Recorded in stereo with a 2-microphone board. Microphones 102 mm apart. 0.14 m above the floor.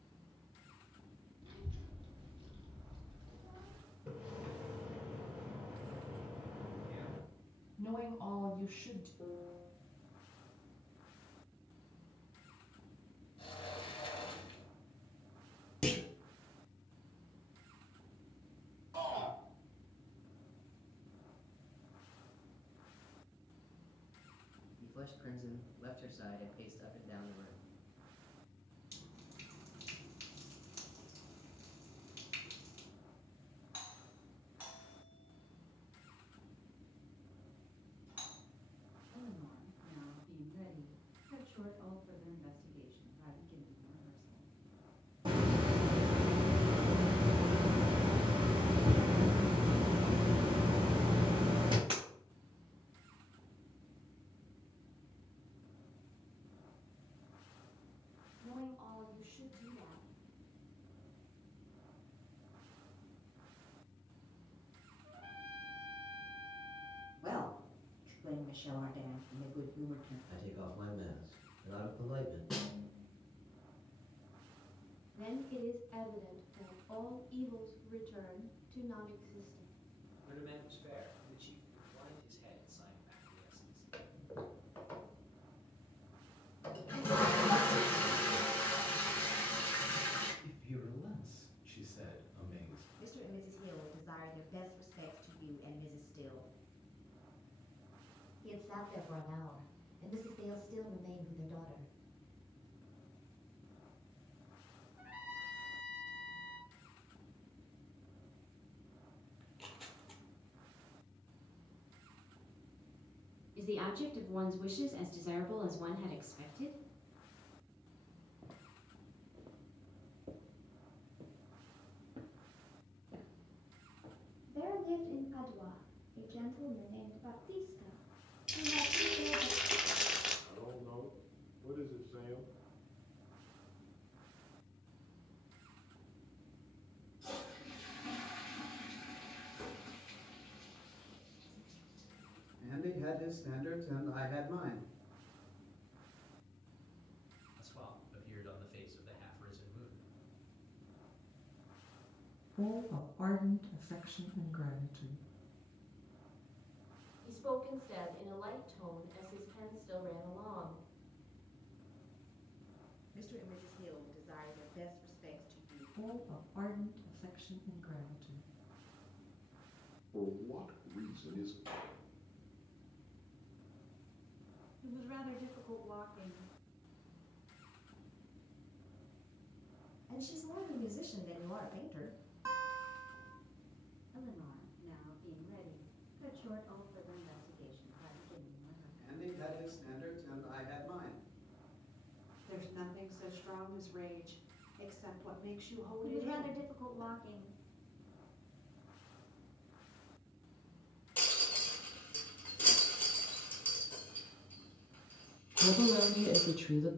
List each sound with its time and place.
1.4 s a child speaking: 50° right (ahead or behind), 1.8 m; by 3.8 s 45° right (ahead or behind), 1.9 m
4.1 s a splash: 15° right (ahead or behind), 1.7 m
7.8 s a woman speaking: 20° left (ahead or behind), 1.2 m
9.2 s a piano: 5° left (ahead or behind), 0.6 m
13.4 s a sliding door: 55° left (ahead or behind), 0.5 m
15.8 s a clunk: 10° left (ahead or behind), 0.7 m
18.9 s a shout: 35° right (ahead or behind), 2.0 m
24.8 s a man speaking: 20° left (ahead or behind), 1.5 m
28.9 s dripping: 30° right (ahead or behind), 1.8 m
33.7 s a doorbell: 20° right (ahead or behind), 1.5 m
39.1 s a woman speaking: 25° right (ahead or behind), 2 m
45.2 s a hiss: 55° right (ahead or behind), 1.2 m
51.9 s breaking glass: 60° right (ahead or behind), 1.3 m
58.4 s a woman speaking: 20° right (ahead or behind), 1.4 m
65.0 s a trumpet: 70° right (ahead or behind), 0.5 m
67.2 s a woman speaking: 45° right (ahead or behind), 1.8 m
70.3 s a man speaking: 50° right (ahead or behind), 2 m
72.5 s a snare drum: centre (ahead or behind), 1.3 m
75.1 s a woman speaking: 15° left (ahead or behind), 1.1 m
80.3 s a man speaking: 15° right (ahead or behind), 1.6 m
83.9 s a toilet flushing: 20° left (ahead or behind), 0.9 m
90.4 s a man speaking: 10° left (ahead or behind), 1.5 m
93.0 s a woman speaking: 20° left (ahead or behind), 1.2 m
98.4 s a woman speaking: 5° right (ahead or behind), 1.2 m
105.0 s a trumpet: 20° right (ahead or behind), 0.8 m
109.4 s tearing paper: centre (ahead or behind), 0.7 m
113.6 s a woman speaking: 20° right (ahead or behind), 1.1 m
118.4 s footsteps: 15° right (ahead or behind), 1.1 m; by 124.2 s 45° right (ahead or behind), 2 m
124.5 s a woman speaking: 30° right (ahead or behind), 1.8 m
128.5 s frying: 5° right (ahead or behind), 0.6 m
130.4 s a man speaking: 20° right (ahead or behind), 1.2 m
137.2 s a toilet flushing: centre (ahead or behind), 1.7 m
142.6 s a man speaking: 25° right (ahead or behind), 1.7 m
147.6 s a man speaking: centre (ahead or behind), 1.3 m
152.6 s a woman speaking: 20° left (ahead or behind), 1.5 m
157.2 s a woman speaking: 10° right (ahead or behind), 1.5 m
163.1 s a woman speaking: 5° left (ahead or behind), 2 m
166.0 s a woman speaking: 10° left (ahead or behind), 1.4 m
170.1 s a man speaking: 15° right (ahead or behind), 2 m
171.7 s a gunshot: 55° right (ahead or behind), 2.0 m
174.8 s a woman speaking: 20° right (ahead or behind), 1.1 m
180.1 s a woman speaking: 20° left (ahead or behind), 1.2 m
182.4 s a guitar: 30° right (ahead or behind), 0.8 m
184.1 s a woman speaking: 50° right (ahead or behind), 1.5 m
189.0 s a man speaking: 5° right (ahead or behind), 2.0 m
192.5 s a woman speaking: 30° right (ahead or behind), 1.2 m
196.0 s a woman speaking: 25° right (ahead or behind), 1.2 m
201.2 s a rattle: 20° left (ahead or behind), 0.6 m
205.6 s a woman speaking: centre (ahead or behind), 1.1 m